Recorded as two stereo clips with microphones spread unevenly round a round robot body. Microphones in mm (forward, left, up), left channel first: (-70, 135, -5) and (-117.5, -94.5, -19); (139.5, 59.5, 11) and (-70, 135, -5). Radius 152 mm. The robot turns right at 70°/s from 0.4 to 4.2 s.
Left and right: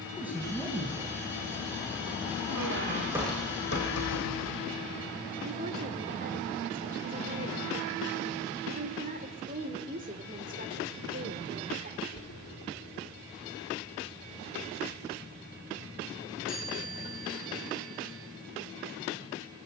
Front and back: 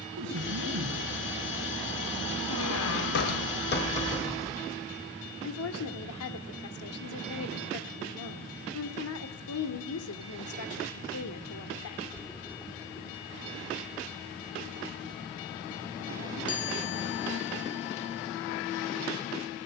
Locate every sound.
0.1 s a man speaking: 150° left, 5 m; by 1.8 s 115° right, 5 m
2.5 s a squeak: 65° right, 3.5 m; by 4.7 s 55° left, 3.5 m
5.4 s a woman speaking: 40° right, 1.6 m
12.1 s a splash: 60° left, 2 m
16.5 s a chime: 15° left, 3.5 m